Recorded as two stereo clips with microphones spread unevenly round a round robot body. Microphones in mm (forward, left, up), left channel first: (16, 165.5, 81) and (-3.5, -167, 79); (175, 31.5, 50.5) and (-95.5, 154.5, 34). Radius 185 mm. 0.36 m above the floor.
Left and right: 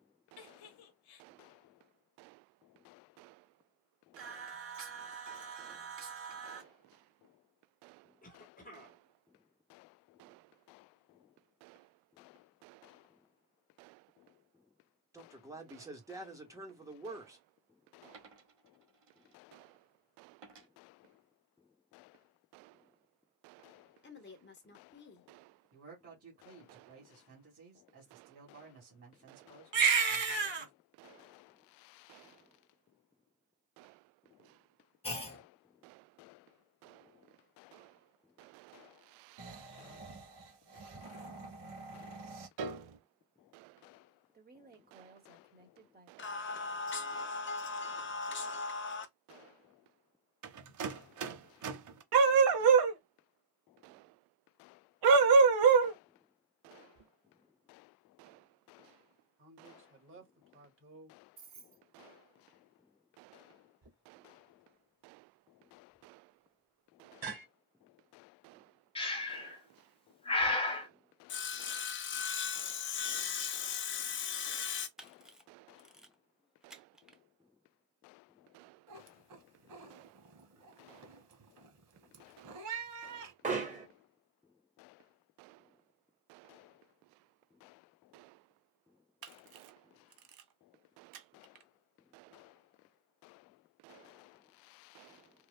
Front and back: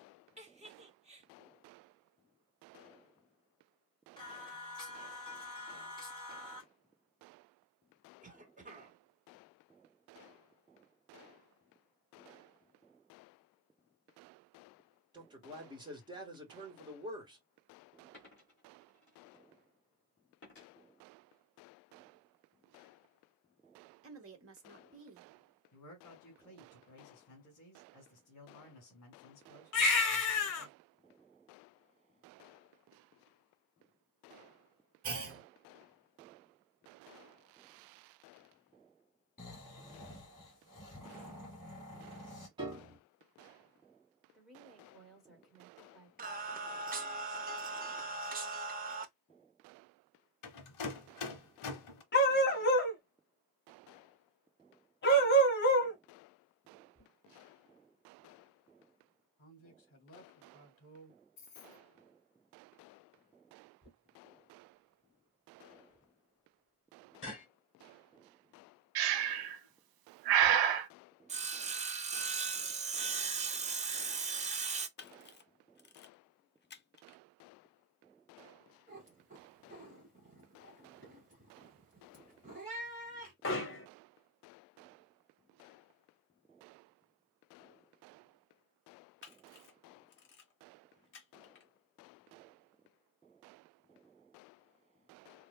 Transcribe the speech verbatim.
Doctor Gladby says Dad has a turn for the worse. Emily, it must not be. You were God you cleave to praise his fantasies, as the steel bar in a cement fence goes. The relay coils are connected by... Convicts had left the plateau.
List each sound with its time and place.
0.4 s a giggle: 90° left, 0.9 m
4.2 s singing: 95° right, 1.7 m
8.2 s a cough: 130° left, 1.6 m
15.1 s a man speaking: 160° right, 1.2 m
18.1 s a dropped coin: 85° right, 1.4 m
24.0 s a woman speaking: 135° left, 1.3 m
25.7 s a man speaking: 55° right, 2 m
29.7 s a baby crying: 40° right, 1.6 m
35.0 s a clunk: 155° left, 1.5 m
39.4 s snoring: 90° right, 3 m
42.6 s a piano: 125° right, 0.6 m
44.3 s a woman speaking: 120° right, 1.4 m
46.2 s singing: 120° left, 0.8 m
50.4 s a rattle: 55° right, 0.8 m
52.1 s a dog barking: 85° right, 1.1 m
57.0 s knocking: 95° right, 2 m
59.4 s a man speaking: 55° right, 1.7 m
61.4 s keys jangling: 65° right, 3 m
63.8 s knocking: 80° right, 2 m
69.0 s breathing: 160° left, 0.5 m
71.3 s sawing: 110° left, 0.6 m
75.0 s a camera shutter: 5° right, 0.7 m
78.9 s a cat meowing: 135° right, 1.0 m
83.4 s hammering: 40° right, 1.3 m
89.2 s a camera shutter: 80° right, 0.9 m